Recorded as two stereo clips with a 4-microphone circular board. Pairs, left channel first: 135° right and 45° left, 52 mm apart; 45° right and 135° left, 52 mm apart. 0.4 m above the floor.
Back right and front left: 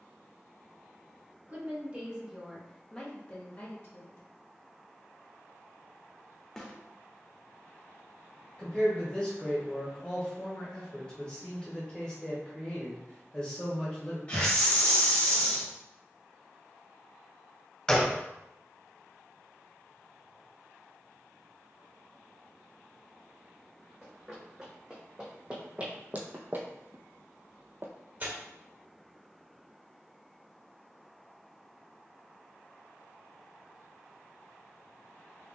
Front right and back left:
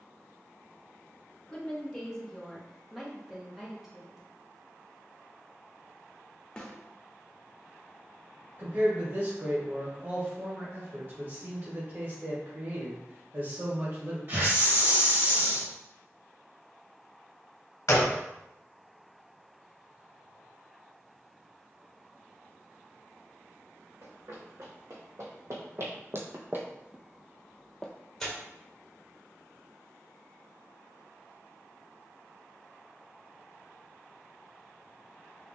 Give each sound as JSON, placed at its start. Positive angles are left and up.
{"t": 1.5, "sound": "a woman speaking", "azimuth_deg": 25, "distance_m": 1.0}
{"t": 6.6, "sound": "a snare drum", "azimuth_deg": -80, "distance_m": 0.8}
{"t": 8.6, "sound": "a man speaking", "azimuth_deg": 160, "distance_m": 1.2}
{"t": 14.3, "sound": "a hiss", "azimuth_deg": 170, "distance_m": 1.8}
{"t": 17.9, "sound": "a gunshot", "azimuth_deg": -60, "distance_m": 0.8}
{"t": 24.0, "sound": "running footsteps", "azimuth_deg": 125, "distance_m": 1.9}
{"t": 28.2, "sound": "tearing paper", "azimuth_deg": 30, "distance_m": 1.6}